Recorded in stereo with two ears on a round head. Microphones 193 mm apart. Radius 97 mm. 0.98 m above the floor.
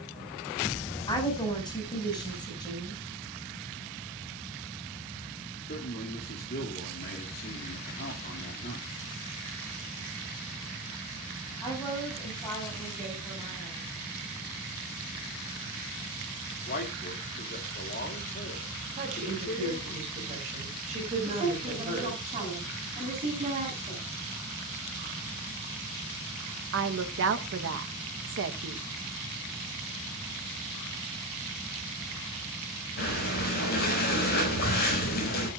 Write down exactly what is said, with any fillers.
I will go on two conditions, Jimmy. Certainly Missus Gilroy may have seen you at the house on that night. I rose and silently gave her my hand. Whitefoot possessed a large hair. Had she interfered with his possession, she could not have been heard. And received no answer. I looked out for that, said he.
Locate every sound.
1.1 s a woman speaking: 20° left (ahead or behind), 6.5 m
5.7 s a man speaking: 45° left (ahead or behind), 2.5 m
11.6 s a woman speaking: 15° left (ahead or behind), 8.5 m
16.7 s a man speaking: 40° left (ahead or behind), 2.5 m
19.0 s a woman speaking: 25° right (ahead or behind), 6 m
21.2 s a woman speaking: 25° right (ahead or behind), 7 m
26.7 s a woman speaking: 60° right (ahead or behind), 1.2 m
33.0 s breathing: 45° left (ahead or behind), 6.5 m